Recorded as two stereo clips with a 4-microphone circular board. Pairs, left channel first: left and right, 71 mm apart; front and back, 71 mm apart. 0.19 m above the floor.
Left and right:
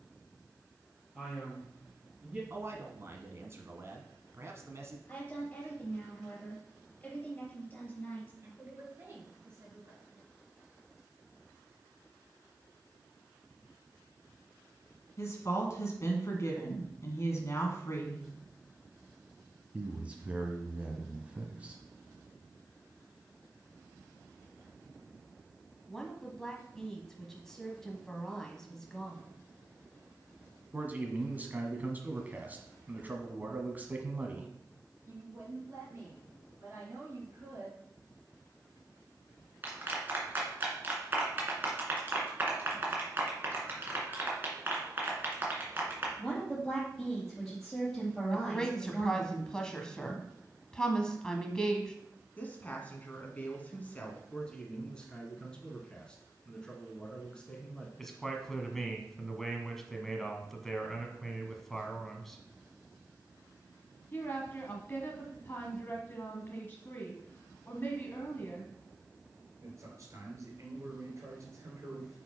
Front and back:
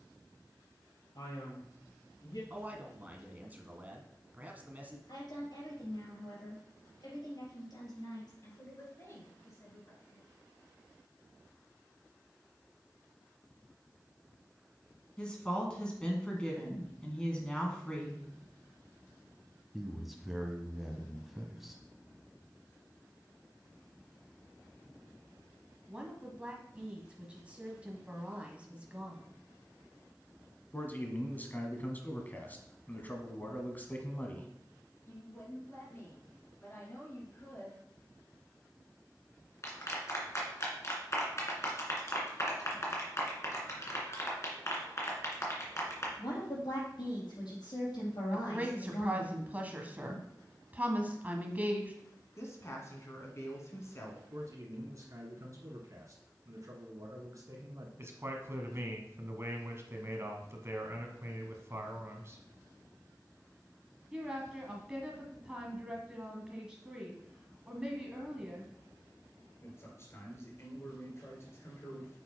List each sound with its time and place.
1.1 s a man speaking: 5° right, 3.5 m; by 2.4 s 25° right, 4 m
2.5 s a man speaking: 120° right, 1.3 m
5.1 s a woman speaking: 20° left, 4 m
8.4 s a woman speaking: 40° right, 4 m
15.2 s a woman speaking: 75° left, 2 m
19.7 s a man speaking: 95° right, 1.0 m
25.9 s a woman speaking: 160° left, 1.0 m
30.7 s a man speaking: 45° right, 1.3 m
35.1 s a woman speaking: 50° right, 3.5 m
39.6 s a clap: 35° right, 2 m
46.2 s a woman speaking: 5° left, 4.5 m
48.3 s a woman speaking: 155° left, 1.2 m
52.4 s a woman speaking: 30° left, 2 m
54.3 s a man speaking: 165° left, 1.5 m
58.0 s a man speaking: 170° left, 1.4 m
64.1 s a woman speaking: 115° left, 1.1 m
69.6 s a man speaking: 50° right, 3 m